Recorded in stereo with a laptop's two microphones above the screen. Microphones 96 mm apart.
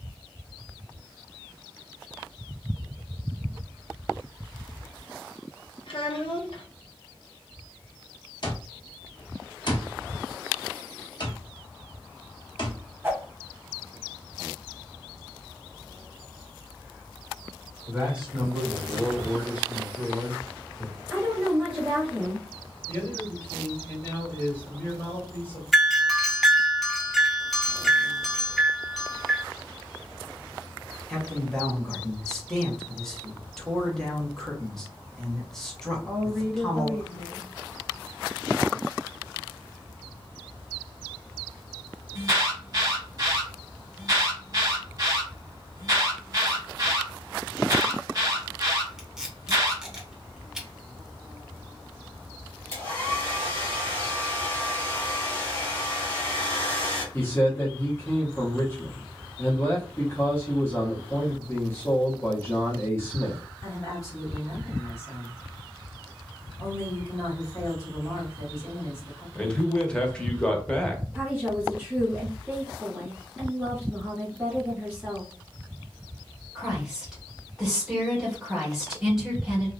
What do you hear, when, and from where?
5.9 s a child speaking: 65° left (ahead or behind), 0.7 m
8.4 s an alarm clock: 55° left (ahead or behind), 0.9 m
13.0 s a whoosh: 25° right (ahead or behind), 0.6 m
17.9 s a man speaking: 15° right (ahead or behind), 1.3 m
21.1 s a woman speaking: 10° right (ahead or behind), 0.8 m
22.9 s a man speaking: 20° left (ahead or behind), 1.6 m
25.7 s a doorbell: centre (ahead or behind), 0.9 m
31.1 s a man speaking: 5° left (ahead or behind), 0.7 m
36.0 s a woman speaking: 5° left (ahead or behind), 0.5 m
42.1 s an alarm: 40° right (ahead or behind), 1.0 m
49.0 s tape being pulled: 5° right (ahead or behind), 0.7 m
52.7 s a hair dryer: 35° left (ahead or behind), 1.4 m
57.1 s a man speaking: 25° left (ahead or behind), 0.9 m
63.6 s a woman speaking: 30° left (ahead or behind), 1.4 m
69.3 s a man speaking: 10° left (ahead or behind), 0.8 m
71.2 s a woman speaking: 20° right (ahead or behind), 1.4 m
76.5 s a woman speaking: 5° right (ahead or behind), 1.2 m